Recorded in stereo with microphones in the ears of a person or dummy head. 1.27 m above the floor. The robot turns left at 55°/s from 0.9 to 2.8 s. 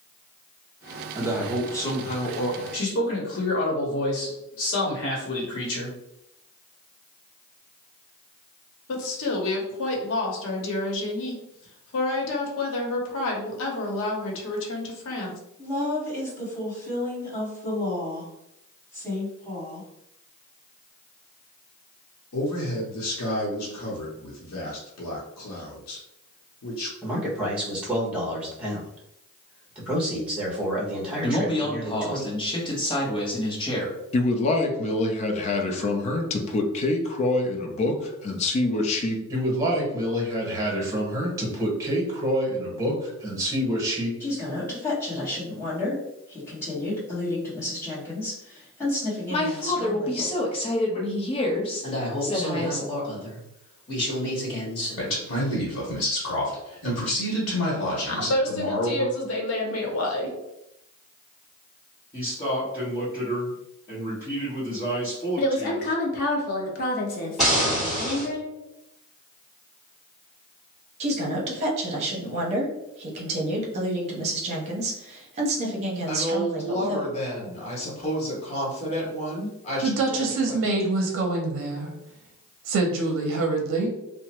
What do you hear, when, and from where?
1.1 s a man speaking: 155° right, 0.6 m; by 2.6 s 120° left, 0.6 m
2.7 s a man speaking: 75° left (ahead or behind), 1.0 m; by 6.0 s 70° left (ahead or behind), 1.0 m
8.9 s a woman speaking: 80° left, 0.9 m
15.6 s a woman speaking: 10° left (ahead or behind), 1.8 m
22.3 s a man speaking: 80° left, 0.8 m
27.0 s a man speaking: 5° right (ahead or behind), 1.2 m
31.2 s a man speaking: 25° left (ahead or behind), 1.1 m
34.1 s a man speaking: 40° left (ahead or behind), 0.6 m
39.3 s a man speaking: 20° right (ahead or behind), 1.1 m
44.2 s a woman speaking: 15° left (ahead or behind), 1.5 m
49.3 s a woman speaking: 35° left (ahead or behind), 0.9 m
51.8 s a man speaking: 30° left (ahead or behind), 1.6 m
55.0 s a man speaking: 50° left (ahead or behind), 1.0 m
58.1 s a woman speaking: 75° left (ahead or behind), 0.9 m
62.1 s a man speaking: 25° left (ahead or behind), 1.5 m
65.4 s a woman speaking: 45° left (ahead or behind), 0.5 m
67.4 s an explosion: centre (ahead or behind), 1.7 m
71.0 s a woman speaking: 35° right (ahead or behind), 0.9 m
76.1 s a woman speaking: 35° left (ahead or behind), 1.3 m
79.8 s a woman speaking: 75° right (ahead or behind), 0.6 m